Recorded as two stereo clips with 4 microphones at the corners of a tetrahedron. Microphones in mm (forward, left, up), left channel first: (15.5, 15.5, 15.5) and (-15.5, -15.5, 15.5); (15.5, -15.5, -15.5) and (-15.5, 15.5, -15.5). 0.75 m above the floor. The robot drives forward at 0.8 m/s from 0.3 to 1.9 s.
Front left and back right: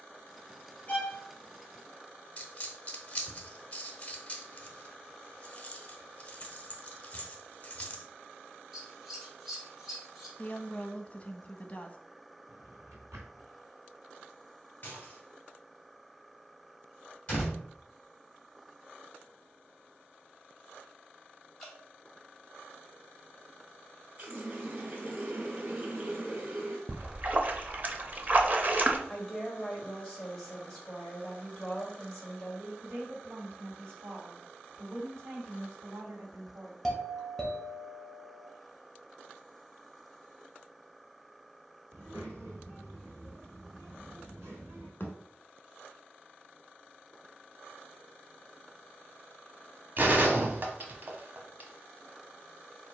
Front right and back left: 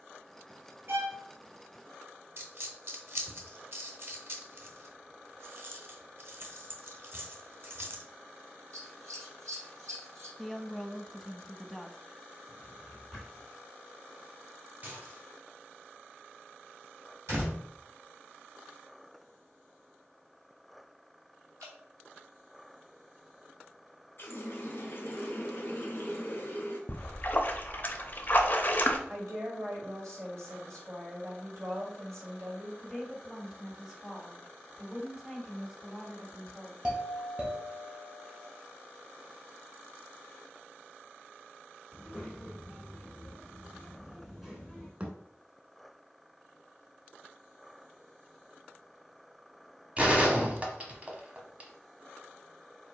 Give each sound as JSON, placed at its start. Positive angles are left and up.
{"t": 0.9, "sound": "a violin", "azimuth_deg": 100, "distance_m": 1.9}
{"t": 2.4, "sound": "a dropped coin", "azimuth_deg": 105, "distance_m": 0.9}
{"t": 8.7, "sound": "scissors", "azimuth_deg": 130, "distance_m": 3.0}
{"t": 10.4, "sound": "a woman speaking", "azimuth_deg": 45, "distance_m": 0.6}
{"t": 12.5, "sound": "a drawer", "azimuth_deg": -135, "distance_m": 2.0}
{"t": 14.8, "sound": "dishes clattering", "azimuth_deg": 95, "distance_m": 2.5}
{"t": 17.3, "sound": "a door slam", "azimuth_deg": 110, "distance_m": 2.5}
{"t": 21.6, "sound": "dripping", "azimuth_deg": 120, "distance_m": 3.0}
{"t": 24.2, "sound": "a running tap", "azimuth_deg": -90, "distance_m": 1.3}
{"t": 26.9, "sound": "a splash", "azimuth_deg": -90, "distance_m": 0.6}
{"t": 29.1, "sound": "a woman speaking", "azimuth_deg": 125, "distance_m": 2.5}
{"t": 32.8, "sound": "a woman speaking", "azimuth_deg": -135, "distance_m": 2.5}
{"t": 36.8, "sound": "a doorbell", "azimuth_deg": 130, "distance_m": 1.5}
{"t": 41.9, "sound": "a child speaking", "azimuth_deg": -140, "distance_m": 2.0}
{"t": 45.0, "sound": "a thud", "azimuth_deg": 85, "distance_m": 1.0}
{"t": 50.0, "sound": "a gunshot", "azimuth_deg": -165, "distance_m": 1.0}